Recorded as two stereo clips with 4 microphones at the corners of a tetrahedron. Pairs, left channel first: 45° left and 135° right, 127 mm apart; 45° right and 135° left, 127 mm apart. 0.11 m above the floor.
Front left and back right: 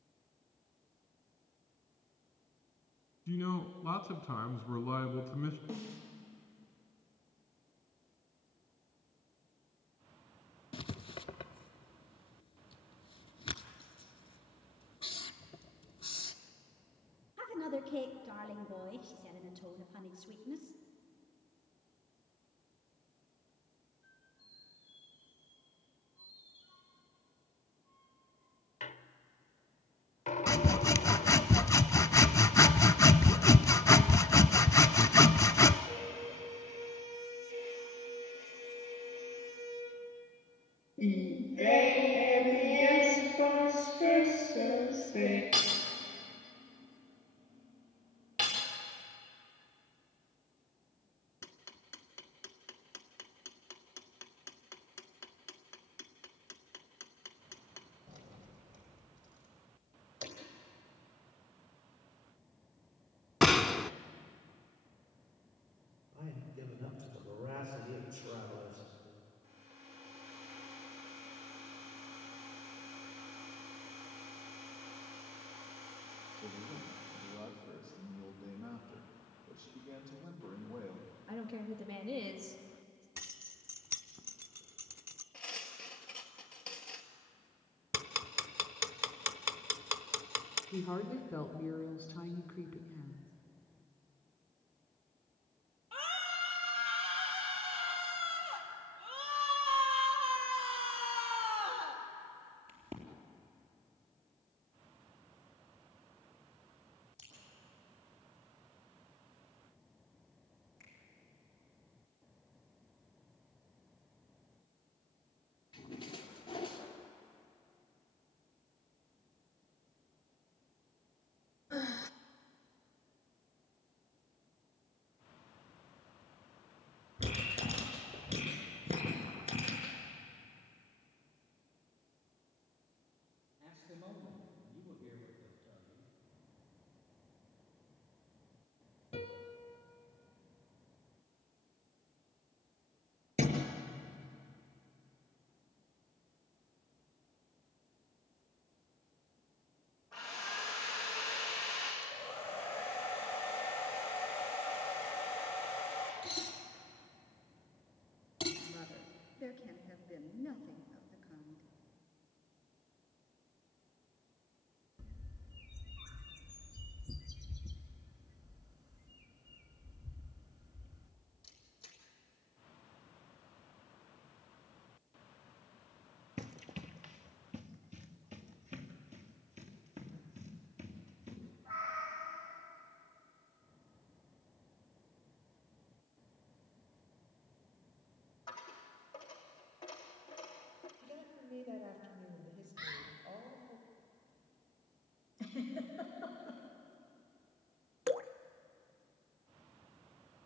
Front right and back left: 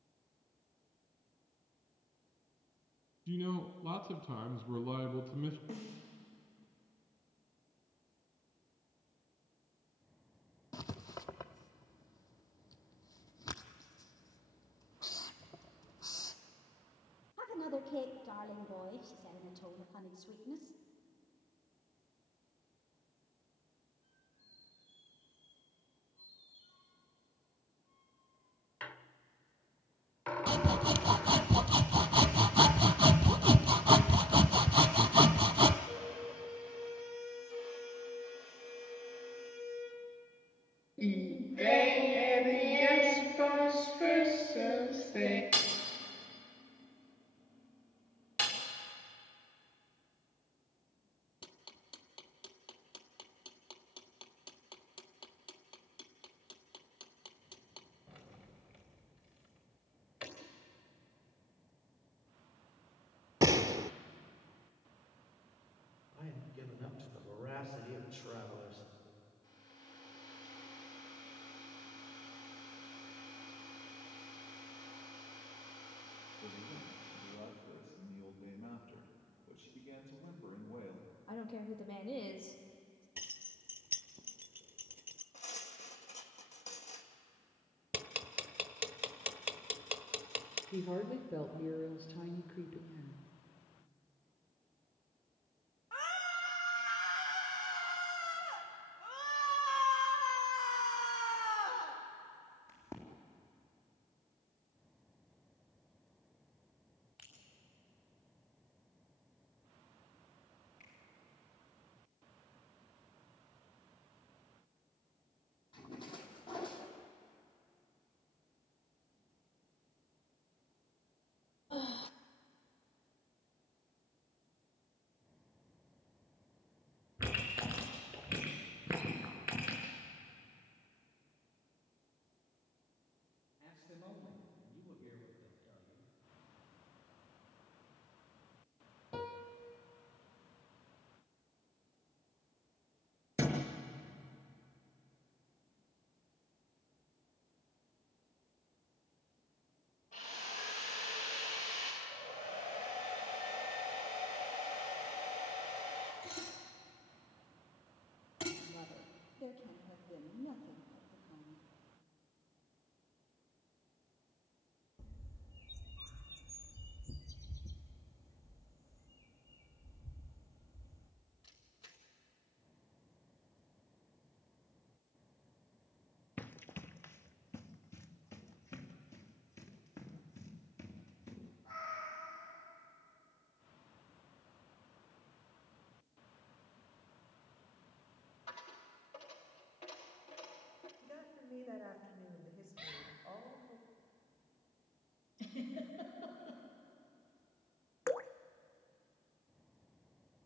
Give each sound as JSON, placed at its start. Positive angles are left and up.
{"t": 3.3, "sound": "a man speaking", "azimuth_deg": 90, "distance_m": 1.2}
{"t": 5.7, "sound": "a snare drum", "azimuth_deg": -65, "distance_m": 4.5}
{"t": 10.7, "sound": "writing", "azimuth_deg": 10, "distance_m": 0.9}
{"t": 17.4, "sound": "a woman speaking", "azimuth_deg": -90, "distance_m": 3.0}
{"t": 24.0, "sound": "a squeak", "azimuth_deg": -60, "distance_m": 6.0}
{"t": 28.8, "sound": "a squeak", "azimuth_deg": 35, "distance_m": 1.1}
{"t": 30.5, "sound": "sawing", "azimuth_deg": 100, "distance_m": 0.8}
{"t": 35.9, "sound": "a violin", "azimuth_deg": -140, "distance_m": 3.5}
{"t": 41.0, "sound": "singing", "azimuth_deg": 35, "distance_m": 4.0}
{"t": 45.5, "sound": "hammering", "azimuth_deg": -125, "distance_m": 6.0}
{"t": 51.4, "sound": "ticking", "azimuth_deg": -20, "distance_m": 1.4}
{"t": 58.1, "sound": "keys jangling", "azimuth_deg": -140, "distance_m": 3.5}
{"t": 63.4, "sound": "a gunshot", "azimuth_deg": 135, "distance_m": 0.5}
{"t": 66.1, "sound": "a man speaking", "azimuth_deg": -125, "distance_m": 8.0}
{"t": 69.4, "sound": "a hair dryer", "azimuth_deg": -100, "distance_m": 4.0}
{"t": 76.4, "sound": "a man speaking", "azimuth_deg": -75, "distance_m": 5.5}
{"t": 81.3, "sound": "a woman speaking", "azimuth_deg": -80, "distance_m": 3.0}
{"t": 83.2, "sound": "keys jangling", "azimuth_deg": 180, "distance_m": 0.9}
{"t": 85.3, "sound": "cutlery clinking", "azimuth_deg": -35, "distance_m": 1.9}
{"t": 87.9, "sound": "ticking", "azimuth_deg": -170, "distance_m": 1.3}
{"t": 90.7, "sound": "a woman speaking", "azimuth_deg": 0, "distance_m": 1.6}
{"t": 95.9, "sound": "a scream", "azimuth_deg": -100, "distance_m": 4.0}
{"t": 102.7, "sound": "a crack", "azimuth_deg": -110, "distance_m": 3.5}
{"t": 107.2, "sound": "scissors", "azimuth_deg": -140, "distance_m": 8.5}
{"t": 110.8, "sound": "a finger snap", "azimuth_deg": -45, "distance_m": 10.0}
{"t": 115.7, "sound": "a splash", "azimuth_deg": 0, "distance_m": 2.5}
{"t": 121.7, "sound": "breathing", "azimuth_deg": -20, "distance_m": 0.7}
{"t": 127.2, "sound": "a pop", "azimuth_deg": -155, "distance_m": 5.0}
{"t": 133.6, "sound": "a man speaking", "azimuth_deg": -100, "distance_m": 6.5}
{"t": 139.1, "sound": "a piano", "azimuth_deg": 45, "distance_m": 1.5}
{"t": 143.4, "sound": "a thud", "azimuth_deg": -155, "distance_m": 6.5}
{"t": 150.1, "sound": "a drill", "azimuth_deg": -45, "distance_m": 9.5}
{"t": 152.0, "sound": "a hair dryer", "azimuth_deg": -30, "distance_m": 8.0}
{"t": 156.2, "sound": "dishes clattering", "azimuth_deg": -5, "distance_m": 3.0}
{"t": 158.6, "sound": "a woman speaking", "azimuth_deg": -35, "distance_m": 2.5}
{"t": 165.0, "sound": "a bird", "azimuth_deg": -95, "distance_m": 1.4}
{"t": 171.4, "sound": "a camera shutter", "azimuth_deg": 0, "distance_m": 3.5}
{"t": 176.4, "sound": "running footsteps", "azimuth_deg": -120, "distance_m": 0.5}
{"t": 181.7, "sound": "a cat meowing", "azimuth_deg": -95, "distance_m": 9.0}
{"t": 188.5, "sound": "a dropped coin", "azimuth_deg": -10, "distance_m": 4.0}
{"t": 191.0, "sound": "a woman speaking", "azimuth_deg": -140, "distance_m": 4.0}
{"t": 192.8, "sound": "a bird", "azimuth_deg": -150, "distance_m": 1.9}
{"t": 195.4, "sound": "a giggle", "azimuth_deg": -45, "distance_m": 7.0}
{"t": 198.1, "sound": "dripping", "azimuth_deg": -110, "distance_m": 0.8}